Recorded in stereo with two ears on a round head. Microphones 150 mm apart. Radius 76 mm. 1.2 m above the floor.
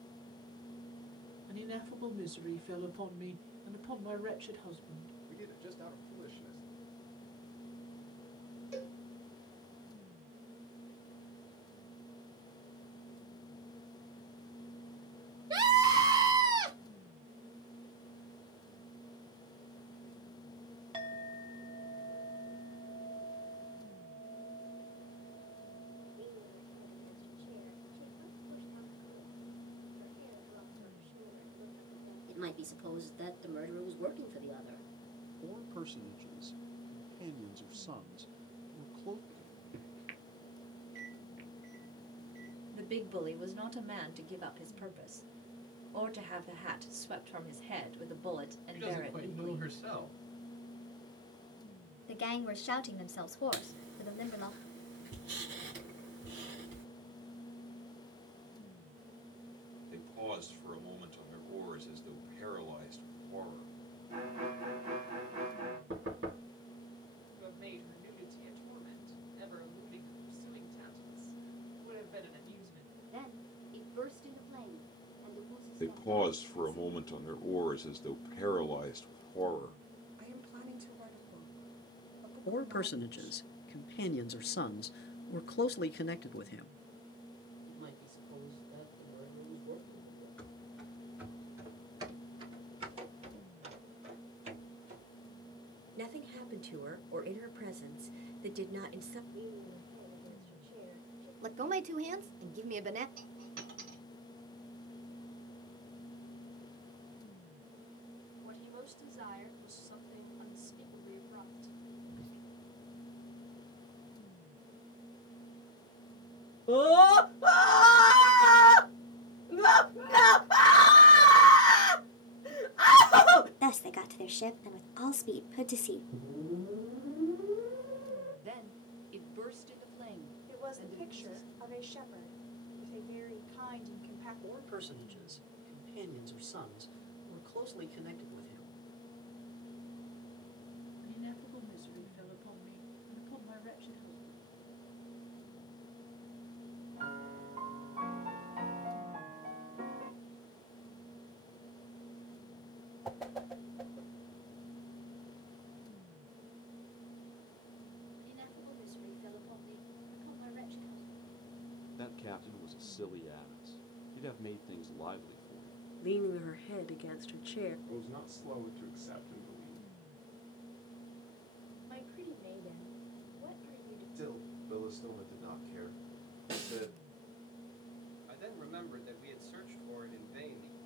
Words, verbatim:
An ineffable misery fell upon me and upon my wretched husband. We did it just out of foolishness. It might be supposed that the murderer was working for the other. Four personages, companions or sons, were cloaked. The big bully was not a man to give up his purpose, or to have the hat swept from his head with a bullet and bear it meekly. She doesn't quite know herself. The gang were shouting themselves hoarse for the Limberlock. They paused for a moment on their oars as though paralyzed with horror. To have made her nudity a torment, ever eluding the pursuing Tantalus, would have been an amusement. Then it burst into flame, and the woozy They paused for a moment on their oars as though paralyzed with horror. I am planning to write a book. A book Four personages, companions or sons, were closely connected with him. It might be supposed that the murderer was working. Nothing happened to her, or in her presence, that did not in some... Let go my two hands and give me a banana. What he most desired was something unspeakably abrupt. Oh! Ah! No! No! Ah! Oh! Thus they got to their ship and with all speed put to sea. Then it burst into flame. It was the picture of a shepherd with a very kind and compassionate... Four personages, companions or sons, were closely connected with him. An ineffable misery fell upon me and upon my wretched husband. That captain was a silly ass. He'd have made things lively for him. Leaning her head against her chair, I was not slow to accept and believe. My pretty maiden, what are you doing? Still, Billistoma did not care. He said, I then remembered that we had searched for it in vain.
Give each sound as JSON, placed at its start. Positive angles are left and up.
{"t": 1.5, "sound": "a woman speaking", "side_deg": -35, "distance_m": 2.5}
{"t": 5.3, "sound": "a man speaking", "side_deg": -25, "distance_m": 1.8}
{"t": 8.7, "sound": "a cowbell", "side_deg": -15, "distance_m": 1.7}
{"t": 15.5, "sound": "a scream", "side_deg": -25, "distance_m": 0.7}
{"t": 20.9, "sound": "a clink", "side_deg": -30, "distance_m": 1.7}
{"t": 26.1, "sound": "a woman speaking", "side_deg": -60, "distance_m": 4.5}
{"t": 32.3, "sound": "a woman speaking", "side_deg": -70, "distance_m": 3.0}
{"t": 35.4, "sound": "a man speaking", "side_deg": -25, "distance_m": 0.7}
{"t": 39.3, "sound": "a microwave", "side_deg": -80, "distance_m": 1.9}
{"t": 42.7, "sound": "a woman speaking", "side_deg": -40, "distance_m": 1.6}
{"t": 48.7, "sound": "a man speaking", "side_deg": -50, "distance_m": 5.0}
{"t": 52.1, "sound": "a woman speaking", "side_deg": 80, "distance_m": 0.9}
{"t": 53.5, "sound": "writing", "side_deg": -65, "distance_m": 2.5}
{"t": 59.9, "sound": "a man speaking", "side_deg": -55, "distance_m": 3.0}
{"t": 64.1, "sound": "a violin", "side_deg": -40, "distance_m": 3.0}
{"t": 65.9, "sound": "knocking", "side_deg": -70, "distance_m": 2.0}
{"t": 67.4, "sound": "a woman speaking", "side_deg": -60, "distance_m": 3.0}
{"t": 73.1, "sound": "a woman speaking", "side_deg": -30, "distance_m": 1.7}
{"t": 75.8, "sound": "a man speaking", "side_deg": 20, "distance_m": 0.6}
{"t": 80.2, "sound": "a woman speaking", "side_deg": -30, "distance_m": 2.0}
{"t": 82.5, "sound": "a man speaking", "side_deg": 60, "distance_m": 0.6}
{"t": 87.7, "sound": "a woman speaking", "side_deg": -45, "distance_m": 3.5}
{"t": 90.4, "sound": "running footsteps", "side_deg": 10, "distance_m": 1.2}
{"t": 96.0, "sound": "a woman speaking", "side_deg": -60, "distance_m": 1.5}
{"t": 99.3, "sound": "a woman speaking", "side_deg": -45, "distance_m": 3.0}
{"t": 101.4, "sound": "a woman speaking", "side_deg": -45, "distance_m": 0.7}
{"t": 103.2, "sound": "a dropped coin", "side_deg": -60, "distance_m": 4.5}
{"t": 108.4, "sound": "a woman speaking", "side_deg": -45, "distance_m": 3.5}
{"t": 112.1, "sound": "whispering", "side_deg": -70, "distance_m": 1.5}
{"t": 116.7, "sound": "a scream", "side_deg": 25, "distance_m": 0.9}
{"t": 123.6, "sound": "a woman speaking", "side_deg": 45, "distance_m": 0.8}
{"t": 126.1, "sound": "a whoosh", "side_deg": -65, "distance_m": 4.5}
{"t": 128.4, "sound": "a woman speaking", "side_deg": -40, "distance_m": 1.0}
{"t": 130.5, "sound": "a woman speaking", "side_deg": -25, "distance_m": 1.8}
{"t": 134.4, "sound": "a man speaking", "side_deg": -55, "distance_m": 4.0}
{"t": 141.0, "sound": "a woman speaking", "side_deg": 65, "distance_m": 1.3}
{"t": 147.0, "sound": "a piano", "side_deg": -35, "distance_m": 1.3}
{"t": 153.1, "sound": "a whoosh", "side_deg": 0, "distance_m": 0.7}
{"t": 158.2, "sound": "a woman speaking", "side_deg": -60, "distance_m": 4.0}
{"t": 162.0, "sound": "a man speaking", "side_deg": 25, "distance_m": 0.6}
{"t": 166.0, "sound": "a woman speaking", "side_deg": 80, "distance_m": 0.6}
{"t": 167.9, "sound": "a man speaking", "side_deg": -65, "distance_m": 1.7}
{"t": 171.9, "sound": "a woman speaking", "side_deg": -50, "distance_m": 5.0}
{"t": 174.2, "sound": "a man speaking", "side_deg": -60, "distance_m": 2.5}
{"t": 176.5, "sound": "a snare drum", "side_deg": -35, "distance_m": 2.5}
{"t": 178.3, "sound": "a man speaking", "side_deg": -60, "distance_m": 2.0}